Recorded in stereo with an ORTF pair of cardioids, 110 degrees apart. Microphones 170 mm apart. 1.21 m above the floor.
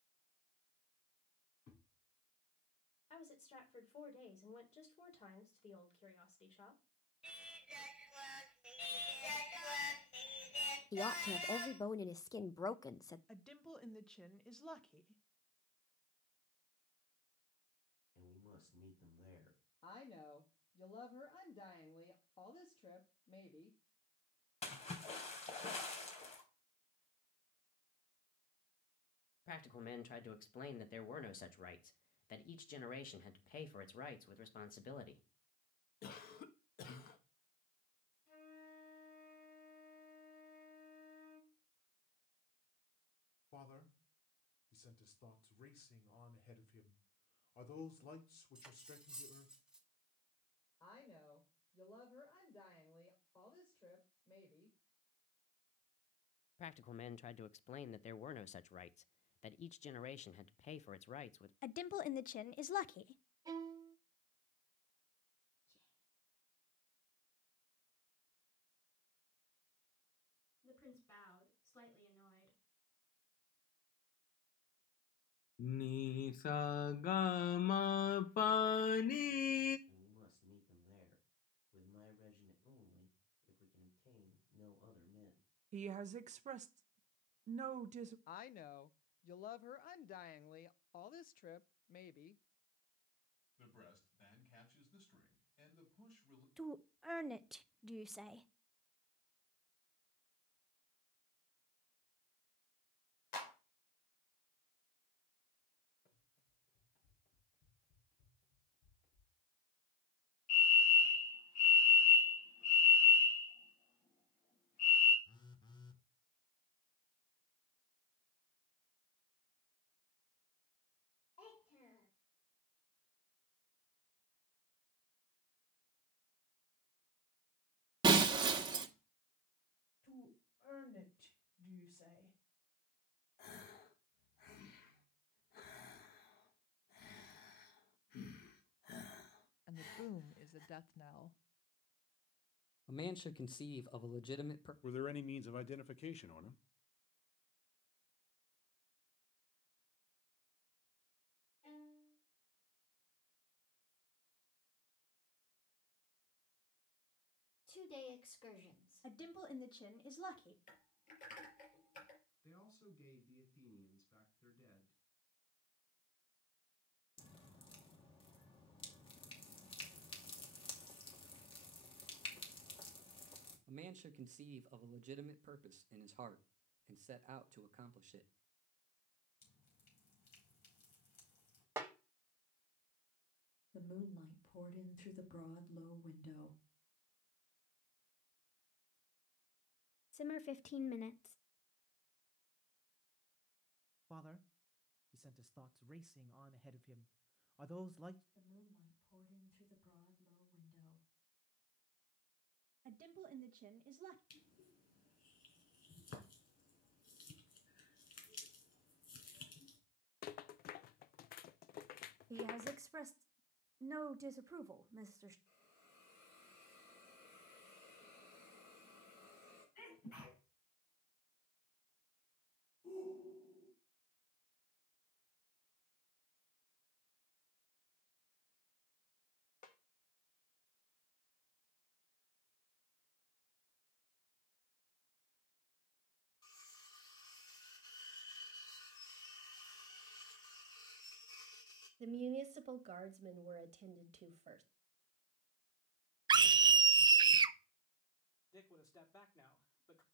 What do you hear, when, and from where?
1.7 s a thud: 65° left, 5.5 m
3.1 s a woman speaking: 40° left, 4 m
7.2 s singing: 5° right, 1.0 m
8.8 s singing: 40° left, 4 m
10.9 s a woman speaking: 20° left, 0.7 m
13.3 s a woman speaking: 5° left, 1.3 m
18.1 s a man speaking: 65° left, 4 m
19.8 s a woman speaking: 35° left, 1.7 m
24.6 s a splash: 40° left, 3 m
29.5 s a man speaking: 60° left, 1.6 m
36.0 s a cough: 65° left, 1.4 m
38.3 s a flute: 60° left, 8 m
43.5 s a man speaking: 65° left, 2.5 m
48.5 s cutlery clinking: 5° right, 1.4 m
50.8 s a woman speaking: 25° left, 5 m
56.6 s a man speaking: 45° left, 0.5 m
61.6 s a woman speaking: 55° left, 0.5 m
63.5 s a violin: 20° right, 0.7 m
65.7 s whispering: 15° left, 0.9 m
70.6 s a woman speaking: 20° left, 5 m
75.6 s singing: 55° left, 0.8 m
79.9 s a man speaking: 70° left, 4 m
85.7 s a woman speaking: 45° right, 0.8 m
88.3 s a woman speaking: 60° left, 0.6 m
93.6 s a man speaking: 50° left, 7.5 m
96.6 s a woman speaking: straight ahead, 0.8 m
103.3 s a clap: 65° left, 4 m
106.0 s running footsteps: 65° left, 7.5 m
110.5 s a fire alarm: 60° left, 4 m
115.2 s a phone buzzing: 25° left, 1.1 m
121.4 s a child speaking: 35° left, 3.5 m
128.0 s breaking glass: 25° right, 1.5 m
130.0 s a woman speaking: 70° left, 7 m
133.4 s a gasp: 70° left, 1.3 m
139.7 s a woman speaking: 65° left, 0.6 m
142.9 s a man speaking: 30° left, 0.9 m
144.8 s a man speaking: 40° left, 0.7 m
151.6 s a violin: 40° left, 5.5 m
157.7 s a woman speaking: 30° left, 3.5 m
159.0 s a woman speaking: 25° left, 3 m
160.7 s typing on a keyboard: 50° left, 5.5 m
162.4 s a man speaking: 20° left, 5.5 m
167.2 s dripping: 30° left, 2.5 m
173.7 s a man speaking: 50° right, 1.2 m
179.4 s dripping: 65° left, 8.5 m
181.8 s a snare drum: 15° right, 2.0 m
183.7 s a woman speaking: 50° left, 1.9 m
190.1 s a woman speaking: 45° left, 0.8 m
194.1 s a man speaking: 5° right, 0.7 m
198.3 s a woman speaking: 35° left, 7.5 m
202.8 s a woman speaking: 55° right, 1.0 m
204.3 s crushing: 60° left, 3 m
210.2 s a rattle: 60° left, 0.5 m
212.3 s a woman speaking: 20° right, 1.4 m
215.5 s a hiss: 70° left, 5.5 m
219.8 s a sneeze: 65° left, 8.5 m
222.8 s a shout: 35° left, 4.5 m
229.6 s a snare drum: 50° left, 1.7 m
236.4 s cutlery clinking: 25° left, 2 m
242.0 s a woman speaking: 40° right, 1.6 m
246.3 s a scream: 25° right, 0.8 m
248.5 s a man speaking: 20° left, 3.5 m